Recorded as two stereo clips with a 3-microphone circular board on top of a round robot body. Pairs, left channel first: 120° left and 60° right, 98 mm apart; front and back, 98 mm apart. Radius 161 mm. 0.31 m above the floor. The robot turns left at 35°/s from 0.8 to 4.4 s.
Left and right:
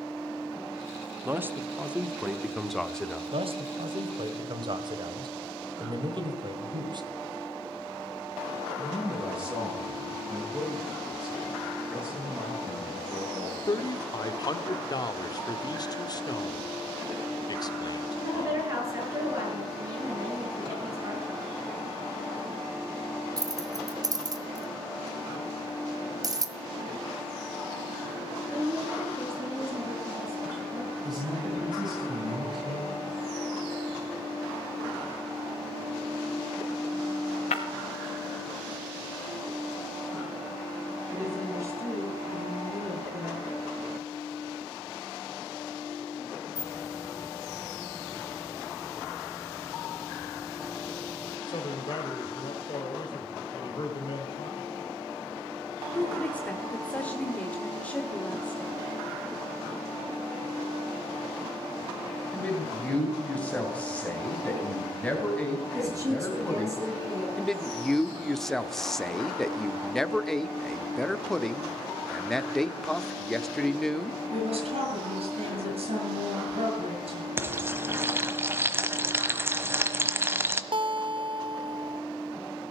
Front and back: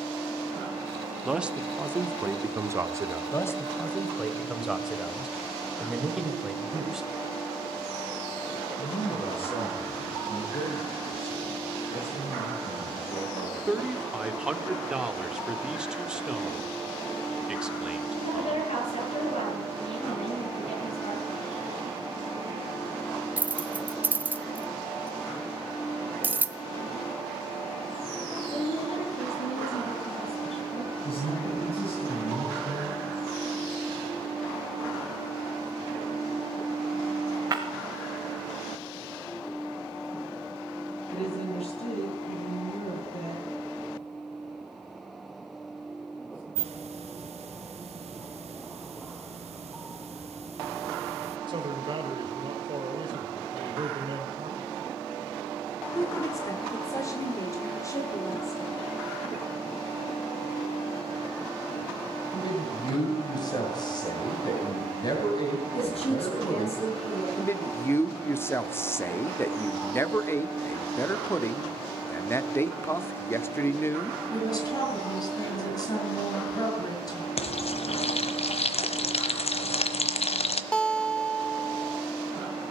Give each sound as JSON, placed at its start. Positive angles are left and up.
{"t": 1.2, "sound": "a man speaking", "azimuth_deg": -100, "distance_m": 1.1}
{"t": 3.3, "sound": "a man speaking", "azimuth_deg": -55, "distance_m": 2.0}
{"t": 8.8, "sound": "a man speaking", "azimuth_deg": 20, "distance_m": 6.0}
{"t": 13.7, "sound": "a man speaking", "azimuth_deg": 100, "distance_m": 1.4}
{"t": 18.1, "sound": "a woman speaking", "azimuth_deg": -5, "distance_m": 9.0}
{"t": 23.4, "sound": "keys jangling", "azimuth_deg": -105, "distance_m": 1.4}
{"t": 28.5, "sound": "a woman speaking", "azimuth_deg": 5, "distance_m": 8.0}
{"t": 31.0, "sound": "a man speaking", "azimuth_deg": -20, "distance_m": 6.5}
{"t": 37.5, "sound": "breaking glass", "azimuth_deg": 120, "distance_m": 3.0}
{"t": 41.1, "sound": "a woman speaking", "azimuth_deg": 0, "distance_m": 9.0}
{"t": 46.5, "sound": "a hiss", "azimuth_deg": -175, "distance_m": 1.2}
{"t": 51.5, "sound": "a man speaking", "azimuth_deg": 150, "distance_m": 1.9}
{"t": 56.0, "sound": "a woman speaking", "azimuth_deg": 45, "distance_m": 1.8}
{"t": 62.3, "sound": "a man speaking", "azimuth_deg": 45, "distance_m": 3.0}
{"t": 65.7, "sound": "a woman speaking", "azimuth_deg": -5, "distance_m": 7.0}
{"t": 67.4, "sound": "a man speaking", "azimuth_deg": 40, "distance_m": 1.1}
{"t": 74.3, "sound": "a woman speaking", "azimuth_deg": -45, "distance_m": 7.0}
{"t": 77.4, "sound": "frying", "azimuth_deg": 10, "distance_m": 1.2}
{"t": 80.7, "sound": "a guitar", "azimuth_deg": -80, "distance_m": 0.9}